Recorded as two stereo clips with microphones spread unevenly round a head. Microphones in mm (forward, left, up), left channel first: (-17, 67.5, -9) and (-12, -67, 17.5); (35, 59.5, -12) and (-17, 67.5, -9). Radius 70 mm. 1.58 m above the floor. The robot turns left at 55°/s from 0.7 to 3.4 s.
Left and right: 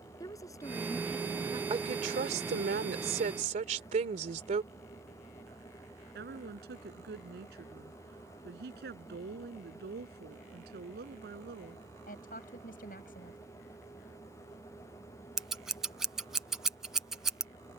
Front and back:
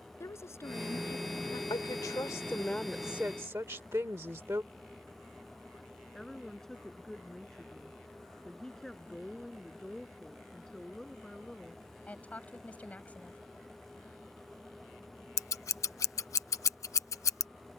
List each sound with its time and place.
0.2 s a woman speaking: 20° left; by 1.6 s 25° right
1.7 s a woman speaking: 30° right; by 4.6 s 125° right
6.2 s a woman speaking: 95° right
12.1 s a woman speaking: 55° left
15.4 s scissors: straight ahead